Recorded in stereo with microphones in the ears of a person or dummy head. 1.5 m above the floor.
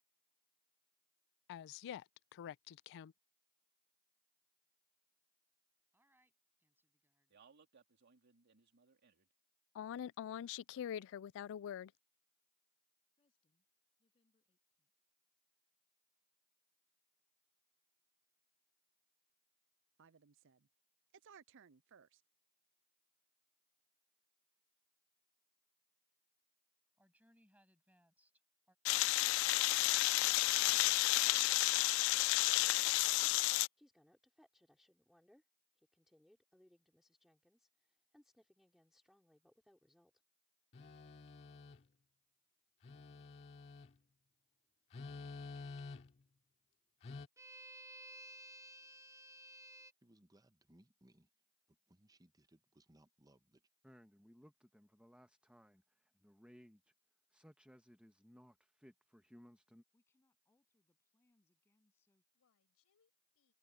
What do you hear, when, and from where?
1.5 s a woman speaking: 60° left (ahead or behind)
5.9 s a woman speaking: 10° right (ahead or behind)
7.3 s a man speaking: 55° right (ahead or behind)
9.8 s a woman speaking: 70° left (ahead or behind)
13.2 s a woman speaking: 30° left (ahead or behind)
20.0 s a woman speaking: 65° right (ahead or behind)
27.0 s a woman speaking: 10° right (ahead or behind)
28.9 s frying: 75° left (ahead or behind)
33.8 s a woman speaking: centre (ahead or behind)
40.7 s a phone buzzing: 20° left (ahead or behind)
47.4 s a violin: 15° right (ahead or behind)
50.0 s a man speaking: 20° right (ahead or behind)
53.8 s a man speaking: 5° right (ahead or behind)
59.9 s a woman speaking: 15° left (ahead or behind)
62.3 s a woman speaking: 85° left